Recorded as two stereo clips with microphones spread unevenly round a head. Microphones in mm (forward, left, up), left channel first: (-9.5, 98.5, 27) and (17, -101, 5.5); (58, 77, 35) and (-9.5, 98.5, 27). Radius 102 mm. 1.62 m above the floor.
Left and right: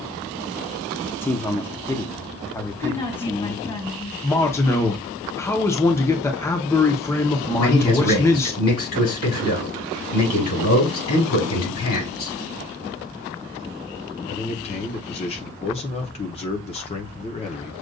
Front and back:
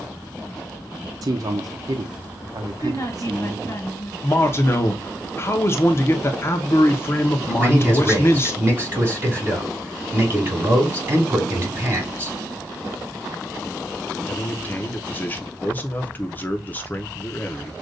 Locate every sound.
1.2 s a man speaking: 165° left, 0.6 m
2.8 s a woman speaking: 30° left, 1.4 m
4.2 s a man speaking: 25° left, 0.7 m
7.6 s a man speaking: 105° left, 3.5 m
14.3 s a man speaking: 40° left, 0.7 m